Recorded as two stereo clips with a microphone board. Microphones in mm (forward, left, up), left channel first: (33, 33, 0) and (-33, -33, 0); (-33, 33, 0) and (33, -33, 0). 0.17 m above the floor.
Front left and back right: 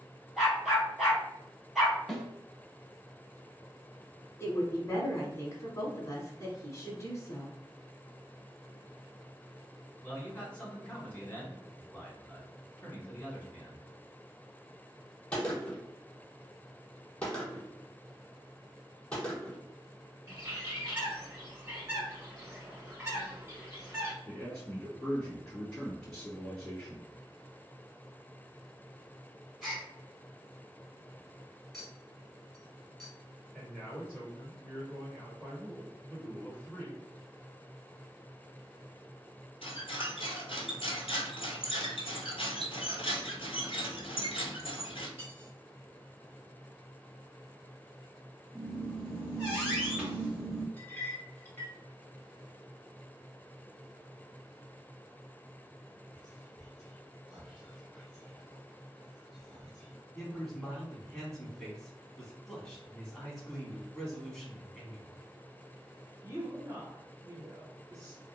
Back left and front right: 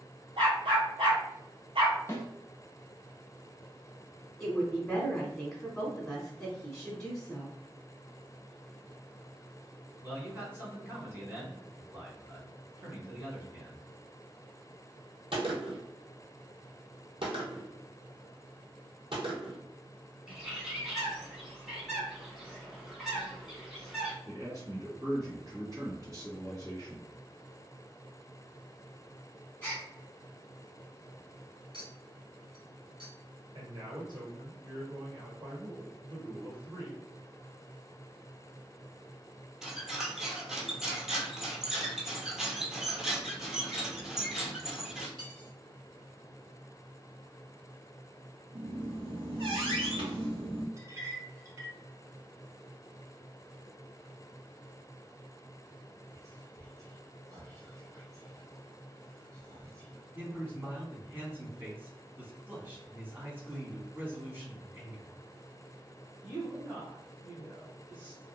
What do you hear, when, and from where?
0.4 s a dog barking: 45° right, 1.4 m
2.1 s a snare drum: 140° left, 0.7 m
4.4 s a woman speaking: 55° left, 1.2 m
10.0 s a man speaking: 15° right, 1.5 m
15.3 s a gunshot: 30° right, 1.0 m
20.3 s a bird: 115° right, 1.5 m
24.2 s a man speaking: 35° right, 2.0 m
29.6 s a gasp: 145° left, 1.3 m
31.7 s a clink: 40° right, 1.7 m
33.5 s a man speaking: 50° right, 1.8 m
39.6 s a squeak: 40° left, 0.8 m
45.2 s cutlery clinking: 75° right, 1.4 m
48.5 s a squeak: 55° right, 1.2 m
50.8 s a clink: 15° right, 0.7 m
56.1 s whispering: 40° right, 1.2 m
60.1 s a man speaking: 30° right, 1.1 m
66.2 s a woman speaking: 110° right, 1.3 m